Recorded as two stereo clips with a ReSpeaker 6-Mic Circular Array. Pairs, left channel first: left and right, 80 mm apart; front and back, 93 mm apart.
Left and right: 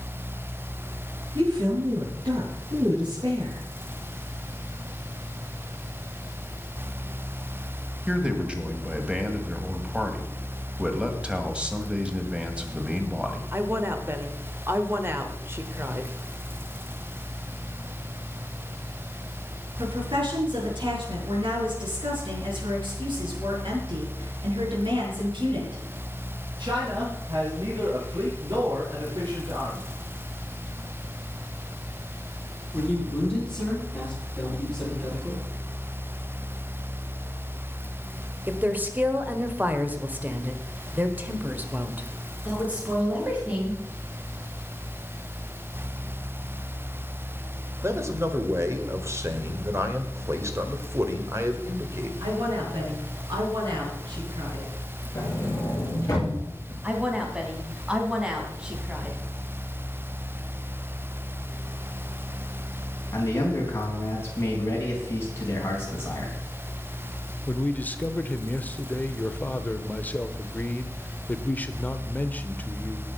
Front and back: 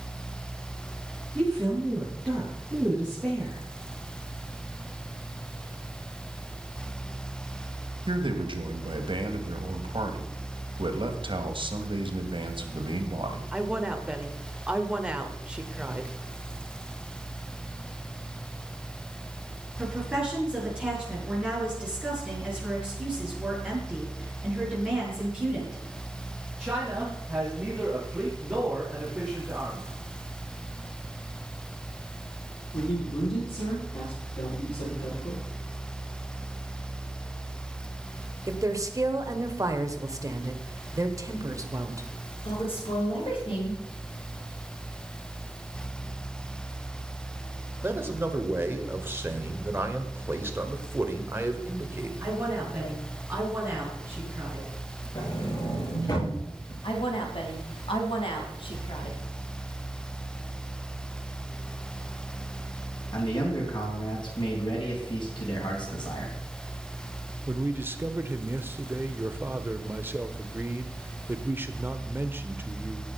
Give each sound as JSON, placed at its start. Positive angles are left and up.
{"t": 1.4, "sound": "a woman speaking", "azimuth_deg": -105, "distance_m": 5.0}
{"t": 8.1, "sound": "a man speaking", "azimuth_deg": -165, "distance_m": 2.0}
{"t": 13.5, "sound": "a woman speaking", "azimuth_deg": -110, "distance_m": 1.5}
{"t": 19.8, "sound": "a woman speaking", "azimuth_deg": -100, "distance_m": 5.0}
{"t": 26.6, "sound": "a man speaking", "azimuth_deg": -105, "distance_m": 5.0}
{"t": 32.7, "sound": "a man speaking", "azimuth_deg": 10, "distance_m": 9.0}
{"t": 38.5, "sound": "a woman speaking", "azimuth_deg": -150, "distance_m": 1.5}
{"t": 42.5, "sound": "a woman speaking", "azimuth_deg": -20, "distance_m": 6.0}
{"t": 47.8, "sound": "a man speaking", "azimuth_deg": -125, "distance_m": 1.6}
{"t": 52.2, "sound": "a woman speaking", "azimuth_deg": -115, "distance_m": 6.0}
{"t": 55.1, "sound": "a sliding door", "azimuth_deg": 45, "distance_m": 9.0}
{"t": 56.8, "sound": "a woman speaking", "azimuth_deg": -15, "distance_m": 3.0}
{"t": 63.1, "sound": "a man speaking", "azimuth_deg": 30, "distance_m": 4.0}
{"t": 67.5, "sound": "a man speaking", "azimuth_deg": 135, "distance_m": 1.0}